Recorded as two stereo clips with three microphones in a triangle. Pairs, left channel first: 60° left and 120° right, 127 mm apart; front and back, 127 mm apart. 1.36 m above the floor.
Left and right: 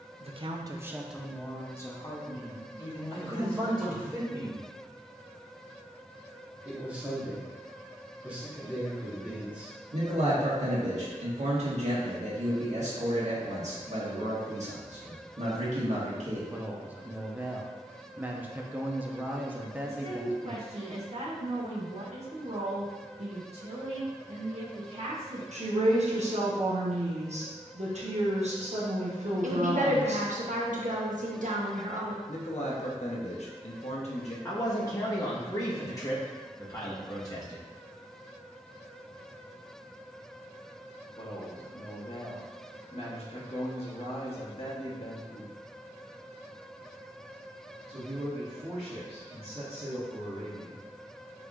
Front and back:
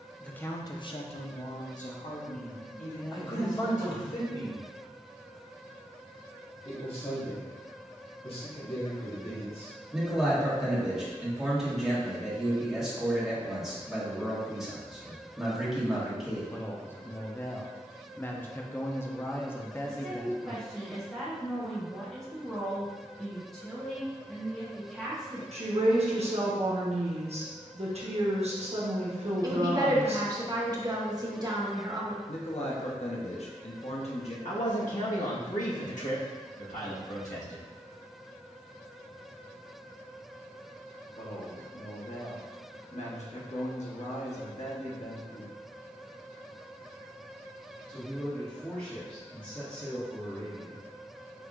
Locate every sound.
0.2 s a man speaking: 85° right, 0.6 m; by 4.1 s 15° left, 2.0 m
3.1 s a man speaking: 55° right, 2.0 m
6.7 s a man speaking: 40° right, 1.4 m
9.9 s a man speaking: 95° right, 1.5 m
16.5 s a man speaking: 55° right, 0.5 m
19.8 s a woman speaking: 85° right, 0.8 m
25.5 s a woman speaking: 145° right, 1.0 m
29.4 s a woman speaking: 120° right, 0.9 m
32.3 s a man speaking: 35° left, 0.8 m
34.5 s a man speaking: 5° right, 1.3 m
41.2 s a man speaking: 25° left, 1.1 m
47.9 s a man speaking: 80° right, 1.6 m